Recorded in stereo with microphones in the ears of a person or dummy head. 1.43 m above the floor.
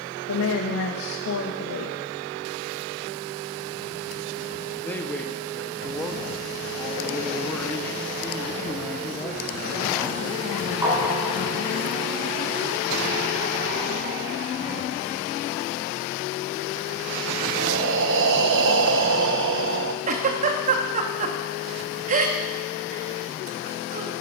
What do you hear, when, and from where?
0.3 s a woman speaking: 80° left, 1.5 m
4.8 s a man speaking: 10° left (ahead or behind), 1.2 m
10.8 s tapping: 20° right (ahead or behind), 5.5 m
17.6 s breathing: 70° right (ahead or behind), 1.0 m
20.1 s a giggle: 40° right (ahead or behind), 1.3 m